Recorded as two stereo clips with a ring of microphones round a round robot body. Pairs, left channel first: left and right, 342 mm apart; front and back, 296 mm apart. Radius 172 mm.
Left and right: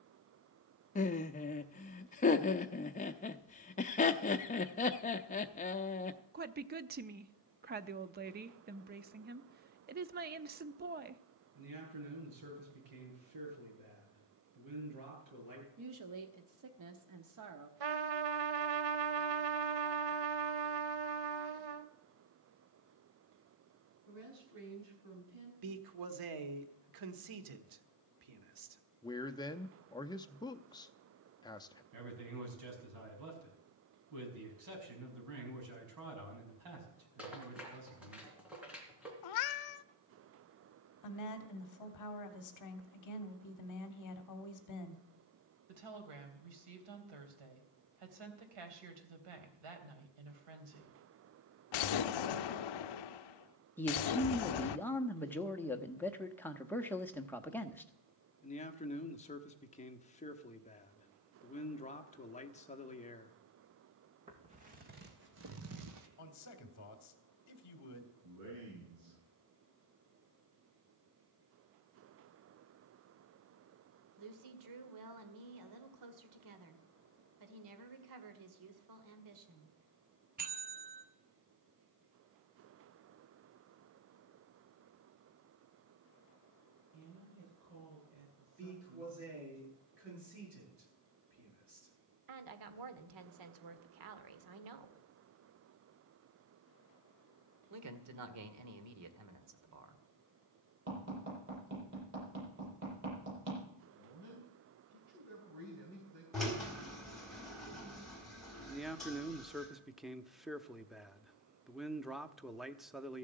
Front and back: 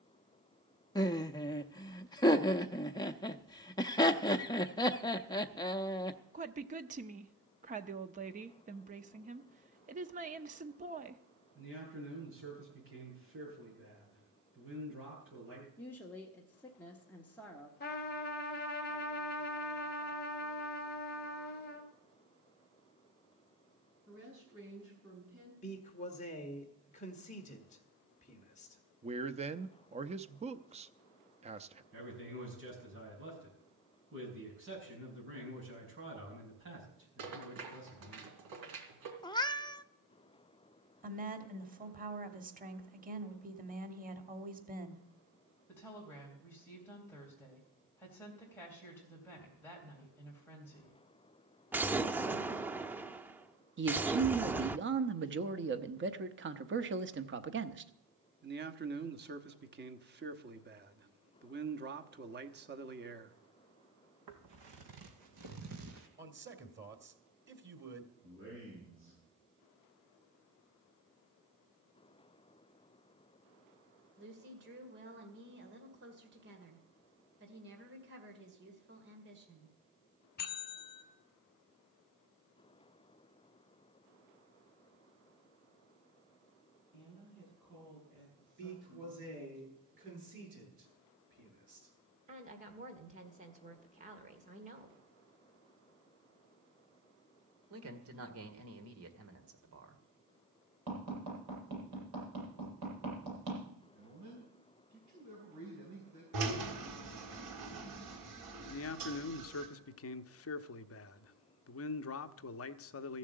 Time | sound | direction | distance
0.9 | laughter | 60° left | 0.6 m
6.3 | a woman speaking | 135° right | 0.6 m
11.6 | a man speaking | 125° right | 9 m
15.8 | a woman speaking | 85° right | 1.2 m
17.8 | a trumpet | 65° right | 1.0 m
24.1 | a woman speaking | 120° right | 7 m
25.6 | a man speaking | 70° right | 1.4 m
29.0 | a man speaking | 150° left | 0.6 m
31.9 | a man speaking | 125° right | 5.5 m
37.2 | a rattle | 175° right | 3 m
39.2 | a cat meowing | 75° left | 0.7 m
41.0 | a woman speaking | 120° left | 1.5 m
45.7 | a woman speaking | 85° right | 3.5 m
51.7 | an explosion | 95° left | 0.6 m
53.8 | a man speaking | 170° left | 1.0 m
58.4 | a man speaking | 150° left | 1.2 m
64.3 | footsteps | 165° right | 2 m
66.2 | a man speaking | 130° left | 1.9 m
68.2 | a man speaking | 120° right | 6.5 m
74.2 | a woman speaking | 120° right | 1.8 m
80.4 | a bell | 40° right | 1.3 m
86.9 | a woman speaking | 130° right | 9.5 m
88.6 | a man speaking | 145° right | 9.5 m
92.3 | a woman speaking | 110° right | 1.6 m
97.7 | a man speaking | 130° right | 1.8 m
100.9 | tapping | 150° right | 8.5 m
104.0 | a man speaking | 135° right | 4.5 m
106.3 | a drill | straight behind | 4 m
108.7 | a man speaking | straight ahead | 0.7 m